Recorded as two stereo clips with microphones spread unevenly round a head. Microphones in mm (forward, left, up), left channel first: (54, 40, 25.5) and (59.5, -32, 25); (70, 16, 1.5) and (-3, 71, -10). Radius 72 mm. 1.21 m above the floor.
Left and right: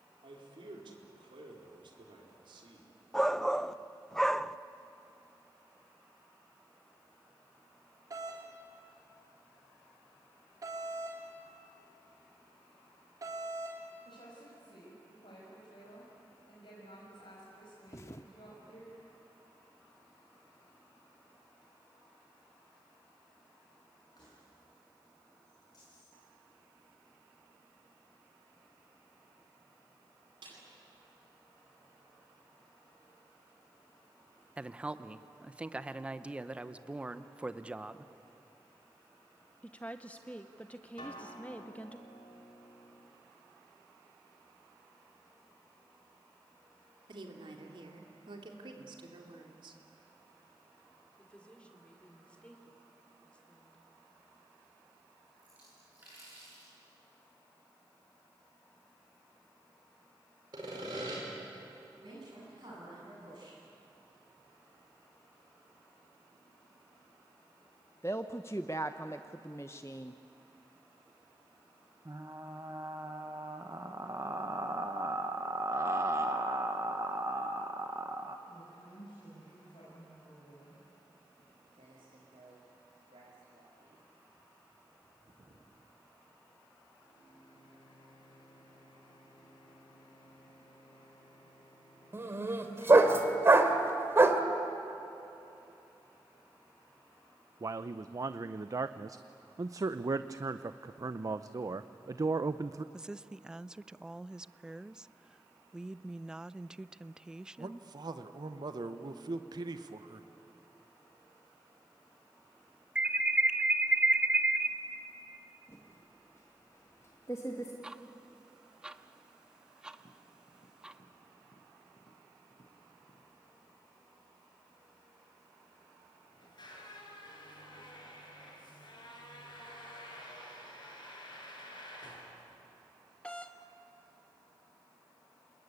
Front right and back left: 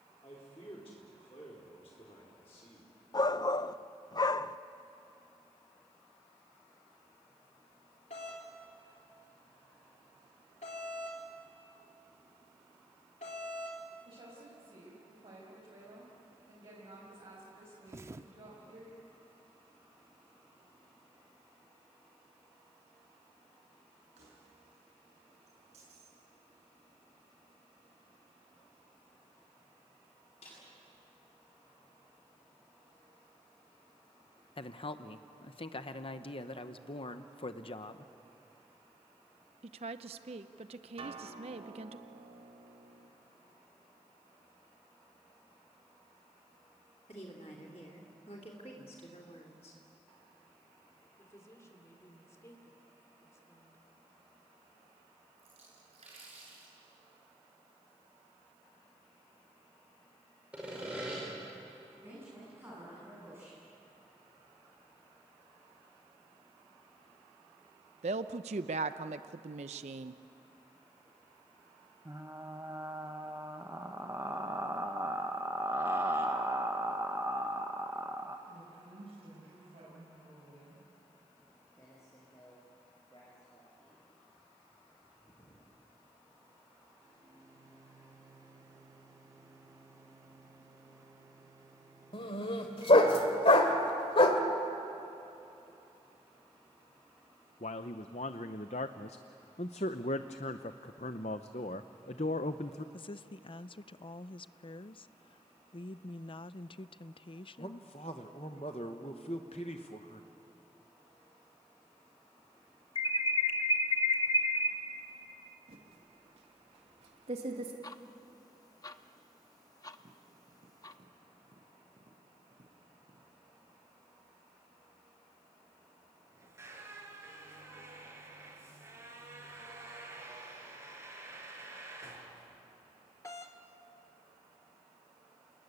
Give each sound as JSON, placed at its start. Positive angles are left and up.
{"t": 0.2, "sound": "a man speaking", "azimuth_deg": -95, "distance_m": 4.0}
{"t": 3.1, "sound": "a shout", "azimuth_deg": 10, "distance_m": 0.6}
{"t": 8.1, "sound": "a doorbell", "azimuth_deg": -45, "distance_m": 4.0}
{"t": 14.1, "sound": "a woman speaking", "azimuth_deg": 115, "distance_m": 6.0}
{"t": 17.9, "sound": "a thud", "azimuth_deg": 90, "distance_m": 0.8}
{"t": 24.2, "sound": "keys jangling", "azimuth_deg": 155, "distance_m": 8.5}
{"t": 30.4, "sound": "a snare drum", "azimuth_deg": -80, "distance_m": 9.5}
{"t": 34.6, "sound": "a woman speaking", "azimuth_deg": -10, "distance_m": 1.0}
{"t": 39.6, "sound": "a woman speaking", "azimuth_deg": 170, "distance_m": 0.7}
{"t": 41.0, "sound": "a guitar", "azimuth_deg": 130, "distance_m": 3.0}
{"t": 47.1, "sound": "a woman speaking", "azimuth_deg": -90, "distance_m": 3.0}
{"t": 51.2, "sound": "a woman speaking", "azimuth_deg": 20, "distance_m": 3.0}
{"t": 55.4, "sound": "a splash", "azimuth_deg": -165, "distance_m": 9.0}
{"t": 60.5, "sound": "sawing", "azimuth_deg": -135, "distance_m": 5.0}
{"t": 62.0, "sound": "a woman speaking", "azimuth_deg": -140, "distance_m": 10.0}
{"t": 68.0, "sound": "a woman speaking", "azimuth_deg": 165, "distance_m": 0.6}
{"t": 72.0, "sound": "frying", "azimuth_deg": -145, "distance_m": 1.2}
{"t": 78.5, "sound": "a woman speaking", "azimuth_deg": 125, "distance_m": 6.0}
{"t": 81.4, "sound": "footsteps", "azimuth_deg": -110, "distance_m": 6.0}
{"t": 87.0, "sound": "a microwave", "azimuth_deg": 90, "distance_m": 7.5}
{"t": 92.1, "sound": "a dog barking", "azimuth_deg": -30, "distance_m": 2.5}
{"t": 97.6, "sound": "a man speaking", "azimuth_deg": -45, "distance_m": 0.7}
{"t": 102.9, "sound": "a woman speaking", "azimuth_deg": -5, "distance_m": 0.5}
{"t": 107.6, "sound": "a man speaking", "azimuth_deg": -80, "distance_m": 1.4}
{"t": 113.0, "sound": "an alarm", "azimuth_deg": -10, "distance_m": 1.5}
{"t": 115.7, "sound": "typing on a keyboard", "azimuth_deg": 155, "distance_m": 2.5}
{"t": 117.8, "sound": "ticking", "azimuth_deg": -5, "distance_m": 0.9}
{"t": 120.0, "sound": "tapping", "azimuth_deg": 100, "distance_m": 5.0}
{"t": 126.3, "sound": "a squeak", "azimuth_deg": 85, "distance_m": 6.0}
{"t": 133.2, "sound": "a doorbell", "azimuth_deg": 20, "distance_m": 1.8}